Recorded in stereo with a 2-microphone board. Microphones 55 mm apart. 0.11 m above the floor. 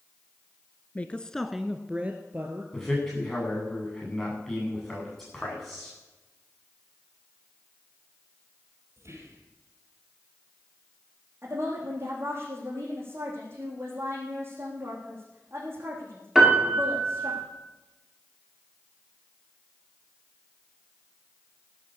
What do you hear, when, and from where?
0.9 s a woman speaking: 25° left (ahead or behind), 1.3 m; by 2.6 s 35° right (ahead or behind), 2 m
2.7 s a man speaking: 10° left (ahead or behind), 10 m
9.0 s whispering: 55° right (ahead or behind), 2.5 m
11.4 s a woman speaking: 45° right (ahead or behind), 6.5 m
16.4 s a piano: 5° right (ahead or behind), 7.5 m